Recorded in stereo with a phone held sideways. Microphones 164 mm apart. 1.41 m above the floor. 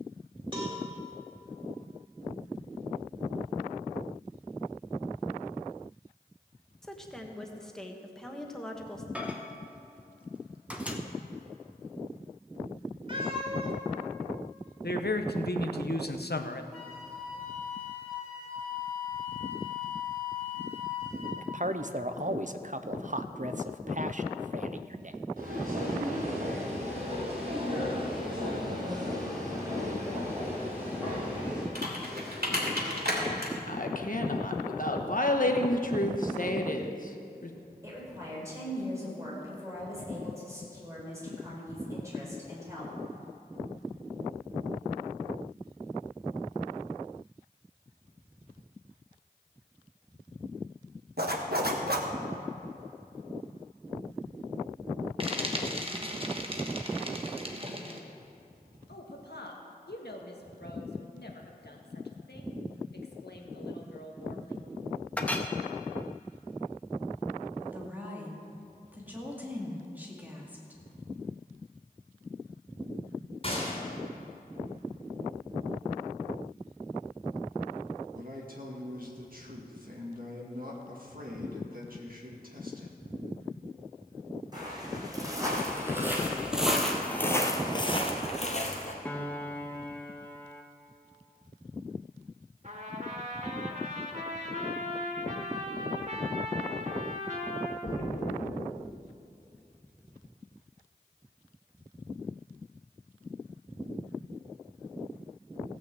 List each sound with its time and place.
0.5 s a cowbell: 30° right (ahead or behind), 2.5 m
6.8 s a woman speaking: 5° left (ahead or behind), 1.3 m
9.2 s a microwave: 10° right (ahead or behind), 1.0 m
13.1 s a cat meowing: 35° right (ahead or behind), 1.6 m
14.8 s a man speaking: 80° left, 0.8 m
16.7 s a flute: 5° left (ahead or behind), 4.5 m
21.4 s a man speaking: 50° right (ahead or behind), 0.6 m
25.4 s footsteps: 55° right (ahead or behind), 4 m; by 31.6 s 5° right (ahead or behind), 5 m
31.8 s typing on a keyboard: 70° right (ahead or behind), 2.5 m
33.7 s a woman speaking: 55° left (ahead or behind), 1.2 m
37.8 s a woman speaking: 20° right (ahead or behind), 5 m
51.2 s a zipper: 75° right (ahead or behind), 1.2 m
55.2 s frying: 35° right (ahead or behind), 1.2 m
58.9 s a woman speaking: 85° left, 1.7 m
65.2 s a clink: 10° left (ahead or behind), 0.9 m
67.6 s a woman speaking: 10° right (ahead or behind), 2.5 m
73.4 s a gunshot: 35° left (ahead or behind), 3.5 m
78.1 s a man speaking: 60° right (ahead or behind), 2 m
84.5 s footsteps: 25° right (ahead or behind), 4 m; by 89.0 s 50° left (ahead or behind), 2 m
89.0 s a piano: 10° left (ahead or behind), 0.9 m
92.6 s a trumpet: 45° right (ahead or behind), 1.4 m
97.8 s a splash: 45° left (ahead or behind), 1.2 m